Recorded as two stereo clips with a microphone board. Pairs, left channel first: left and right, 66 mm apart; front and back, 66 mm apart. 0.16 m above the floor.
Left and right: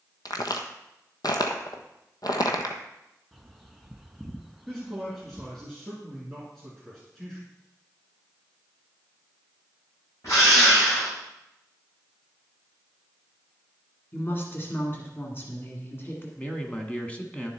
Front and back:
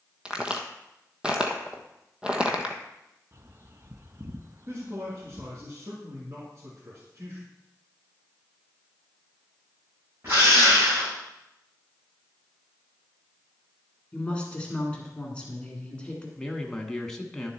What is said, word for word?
Physical exercise is certainly not such restitution. You must dismount at once, milady, and take the— Mary, my dear, sit down.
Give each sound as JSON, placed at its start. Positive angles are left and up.
{"t": 0.2, "sound": "a crack", "azimuth_deg": 105, "distance_m": 1.1}
{"t": 3.3, "sound": "a bird", "azimuth_deg": -175, "distance_m": 0.8}
{"t": 4.7, "sound": "a man speaking", "azimuth_deg": 175, "distance_m": 2.5}
{"t": 10.2, "sound": "a drill", "azimuth_deg": 130, "distance_m": 5.0}
{"t": 14.1, "sound": "a woman speaking", "azimuth_deg": 65, "distance_m": 1.9}
{"t": 16.4, "sound": "a man speaking", "azimuth_deg": 65, "distance_m": 1.1}